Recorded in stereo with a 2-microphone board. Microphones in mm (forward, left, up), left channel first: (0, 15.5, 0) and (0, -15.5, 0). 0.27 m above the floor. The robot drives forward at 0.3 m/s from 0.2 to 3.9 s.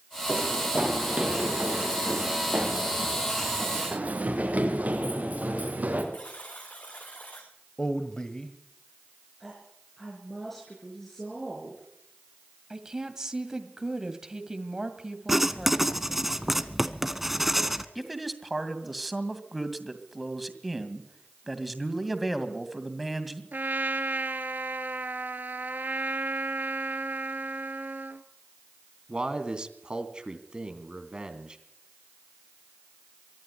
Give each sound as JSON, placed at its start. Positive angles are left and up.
{"t": 0.3, "sound": "running footsteps", "side_deg": -25, "distance_m": 3.5}
{"t": 6.1, "sound": "a buzzer", "side_deg": 60, "distance_m": 5.0}
{"t": 7.8, "sound": "a man speaking", "side_deg": 25, "distance_m": 1.3}
{"t": 9.4, "sound": "a woman speaking", "side_deg": 10, "distance_m": 5.0}
{"t": 12.7, "sound": "a woman speaking", "side_deg": -20, "distance_m": 1.9}
{"t": 15.3, "sound": "writing", "side_deg": -5, "distance_m": 0.9}
{"t": 17.9, "sound": "a man speaking", "side_deg": -5, "distance_m": 2.0}
{"t": 23.5, "sound": "a trumpet", "side_deg": -80, "distance_m": 0.9}
{"t": 29.1, "sound": "a man speaking", "side_deg": -30, "distance_m": 2.5}